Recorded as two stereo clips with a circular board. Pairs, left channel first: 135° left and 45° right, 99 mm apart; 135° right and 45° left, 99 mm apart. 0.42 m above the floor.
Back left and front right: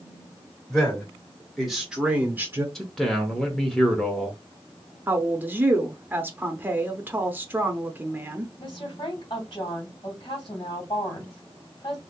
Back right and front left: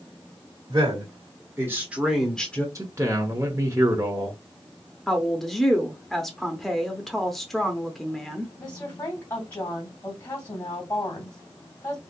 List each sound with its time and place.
0.7 s a man speaking: 65° left, 1.7 m; by 2.6 s 80° right, 1.2 m
2.8 s a man speaking: 55° left, 0.8 m
5.1 s a woman speaking: 55° right, 0.7 m
8.6 s a woman speaking: 165° left, 2.5 m